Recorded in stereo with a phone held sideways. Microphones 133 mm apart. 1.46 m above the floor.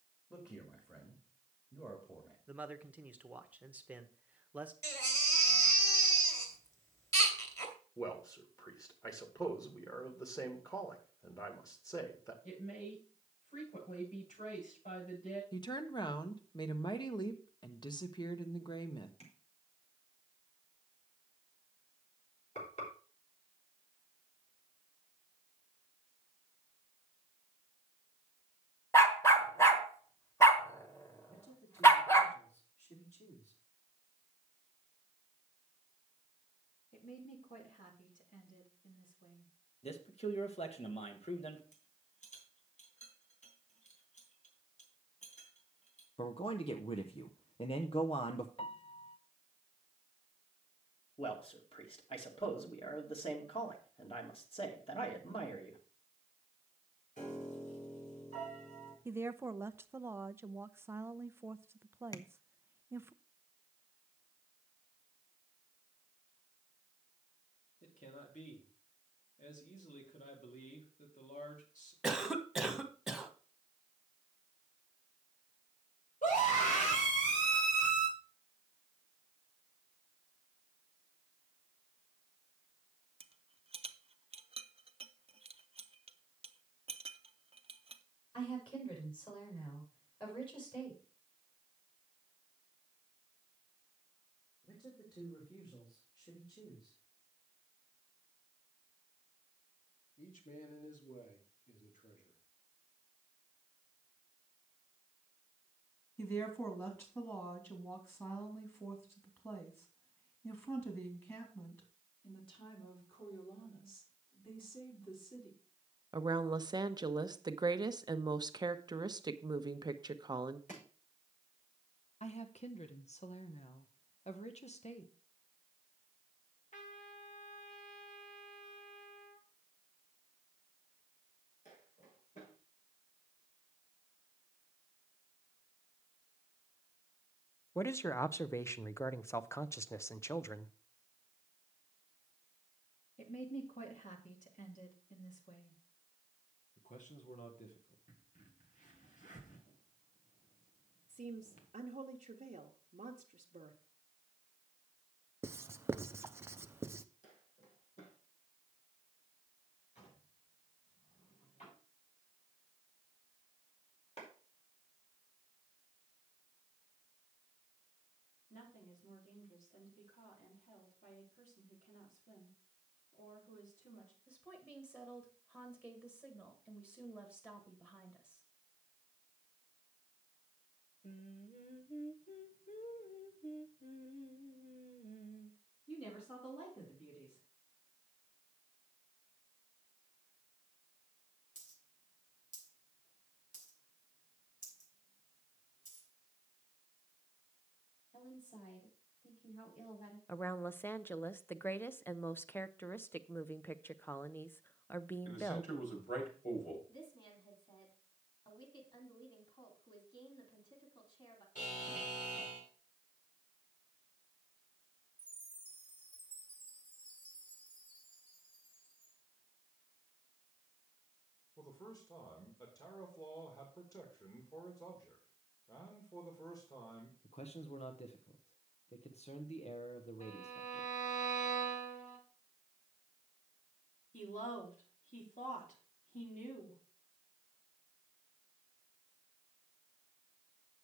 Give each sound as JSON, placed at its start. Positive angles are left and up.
{"t": 0.3, "sound": "a man speaking", "side_deg": 25, "distance_m": 2.0}
{"t": 2.5, "sound": "a man speaking", "side_deg": -10, "distance_m": 1.1}
{"t": 4.8, "sound": "a baby crying", "side_deg": 25, "distance_m": 2.0}
{"t": 8.0, "sound": "a man speaking", "side_deg": 25, "distance_m": 2.0}
{"t": 12.4, "sound": "a woman speaking", "side_deg": 75, "distance_m": 7.5}
{"t": 15.5, "sound": "a woman speaking", "side_deg": 35, "distance_m": 1.0}
{"t": 19.2, "sound": "tapping", "side_deg": 55, "distance_m": 3.5}
{"t": 22.6, "sound": "frying", "side_deg": 60, "distance_m": 4.5}
{"t": 28.9, "sound": "a dog barking", "side_deg": 20, "distance_m": 1.2}
{"t": 31.3, "sound": "a man speaking", "side_deg": 65, "distance_m": 4.0}
{"t": 36.9, "sound": "a woman speaking", "side_deg": 90, "distance_m": 2.5}
{"t": 39.8, "sound": "a man speaking", "side_deg": 55, "distance_m": 1.5}
{"t": 41.7, "sound": "a rattle", "side_deg": 70, "distance_m": 3.5}
{"t": 46.2, "sound": "a man speaking", "side_deg": 45, "distance_m": 0.6}
{"t": 48.6, "sound": "a piano", "side_deg": 45, "distance_m": 0.6}
{"t": 51.2, "sound": "a man speaking", "side_deg": 50, "distance_m": 2.5}
{"t": 57.2, "sound": "a piano", "side_deg": 75, "distance_m": 4.5}
{"t": 59.0, "sound": "a woman speaking", "side_deg": -20, "distance_m": 0.5}
{"t": 62.1, "sound": "tapping", "side_deg": 25, "distance_m": 0.6}
{"t": 67.8, "sound": "a man speaking", "side_deg": 75, "distance_m": 2.5}
{"t": 72.0, "sound": "a cough", "side_deg": 0, "distance_m": 1.5}
{"t": 76.2, "sound": "a scream", "side_deg": 85, "distance_m": 6.0}
{"t": 83.2, "sound": "a rattle", "side_deg": -50, "distance_m": 0.6}
{"t": 88.3, "sound": "a woman speaking", "side_deg": 40, "distance_m": 5.5}
{"t": 94.6, "sound": "a man speaking", "side_deg": 35, "distance_m": 3.0}
{"t": 100.2, "sound": "a man speaking", "side_deg": 80, "distance_m": 3.0}
{"t": 106.2, "sound": "a woman speaking", "side_deg": 20, "distance_m": 3.0}
{"t": 112.2, "sound": "a woman speaking", "side_deg": 40, "distance_m": 4.0}
{"t": 116.1, "sound": "a woman speaking", "side_deg": -30, "distance_m": 0.8}
{"t": 120.7, "sound": "chopping", "side_deg": 75, "distance_m": 7.0}
{"t": 122.2, "sound": "a woman speaking", "side_deg": 60, "distance_m": 0.9}
{"t": 126.7, "sound": "a trumpet", "side_deg": 80, "distance_m": 1.8}
{"t": 131.7, "sound": "footsteps", "side_deg": 70, "distance_m": 5.0}
{"t": 137.8, "sound": "a man speaking", "side_deg": 20, "distance_m": 0.5}
{"t": 143.2, "sound": "a woman speaking", "side_deg": 70, "distance_m": 2.0}
{"t": 146.8, "sound": "a man speaking", "side_deg": 75, "distance_m": 1.3}
{"t": 148.1, "sound": "a crack", "side_deg": 80, "distance_m": 1.9}
{"t": 151.1, "sound": "a woman speaking", "side_deg": -80, "distance_m": 0.9}
{"t": 155.4, "sound": "writing", "side_deg": -20, "distance_m": 0.5}
{"t": 157.2, "sound": "footsteps", "side_deg": 70, "distance_m": 4.0}
{"t": 159.9, "sound": "a drawer", "side_deg": 60, "distance_m": 6.0}
{"t": 164.2, "sound": "a clap", "side_deg": 55, "distance_m": 5.0}
{"t": 168.5, "sound": "a woman speaking", "side_deg": 80, "distance_m": 4.5}
{"t": 174.3, "sound": "a woman speaking", "side_deg": 15, "distance_m": 2.0}
{"t": 181.0, "sound": "singing", "side_deg": 75, "distance_m": 1.0}
{"t": 185.9, "sound": "a woman speaking", "side_deg": 55, "distance_m": 4.0}
{"t": 191.6, "sound": "a dropped coin", "side_deg": 75, "distance_m": 3.5}
{"t": 198.1, "sound": "a woman speaking", "side_deg": 70, "distance_m": 6.5}
{"t": 200.3, "sound": "a woman speaking", "side_deg": 15, "distance_m": 0.5}
{"t": 205.2, "sound": "a man speaking", "side_deg": 75, "distance_m": 6.5}
{"t": 206.9, "sound": "a woman speaking", "side_deg": 40, "distance_m": 3.0}
{"t": 211.6, "sound": "a buzzer", "side_deg": 75, "distance_m": 3.0}
{"t": 215.2, "sound": "a chime", "side_deg": 40, "distance_m": 2.5}
{"t": 221.6, "sound": "a man speaking", "side_deg": 30, "distance_m": 2.5}
{"t": 227.2, "sound": "a man speaking", "side_deg": 55, "distance_m": 0.9}
{"t": 230.2, "sound": "a violin", "side_deg": 70, "distance_m": 7.0}
{"t": 234.1, "sound": "a woman speaking", "side_deg": 80, "distance_m": 3.5}